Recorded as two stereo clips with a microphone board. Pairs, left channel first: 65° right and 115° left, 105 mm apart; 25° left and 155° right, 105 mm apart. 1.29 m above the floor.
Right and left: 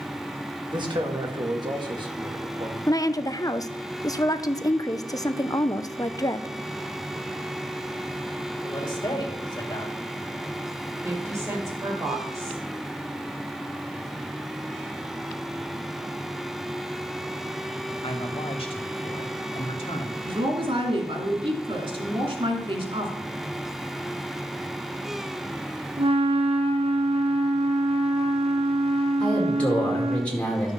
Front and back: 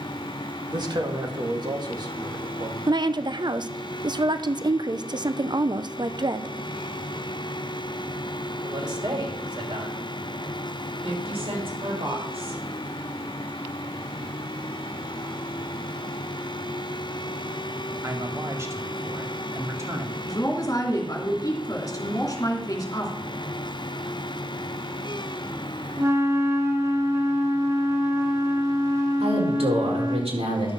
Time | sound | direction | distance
0.7 | a man speaking | 155° left | 1.9 m
2.9 | a woman speaking | 120° right | 0.7 m
8.6 | a man speaking | 120° right | 3 m
11.0 | a woman speaking | 175° left | 4.5 m
18.0 | a man speaking | 95° right | 2.5 m
20.2 | a woman speaking | 80° left | 2.5 m
26.0 | a flute | 140° left | 1.2 m
29.2 | a woman speaking | 145° right | 4.5 m